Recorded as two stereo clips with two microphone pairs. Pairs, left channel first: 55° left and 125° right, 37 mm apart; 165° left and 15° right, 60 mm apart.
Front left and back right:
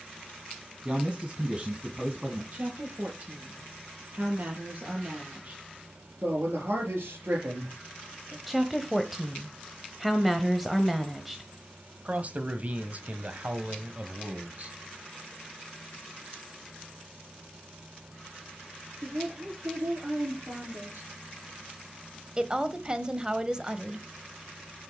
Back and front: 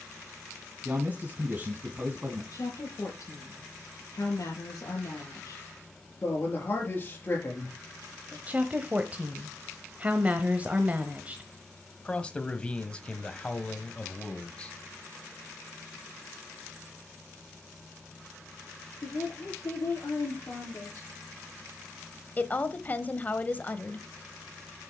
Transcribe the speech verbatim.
Beyond this is conditions proposed by the... Chapter fourteen. How matters are managed. So when the heart is stricken... Chapter fourteen. How matters are managed. Across the ravines came the howling of wolves. What people are in bondage? It all depends on how it is uttered.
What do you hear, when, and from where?
0.8 s a man speaking: 70° right, 1.8 m
2.5 s a woman speaking: 165° right, 6 m
6.2 s a man speaking: 135° right, 5 m
8.5 s a woman speaking: 45° right, 1.1 m
12.1 s a man speaking: 130° right, 1.6 m
19.0 s a woman speaking: 155° right, 6.5 m
22.4 s a woman speaking: 165° right, 1.1 m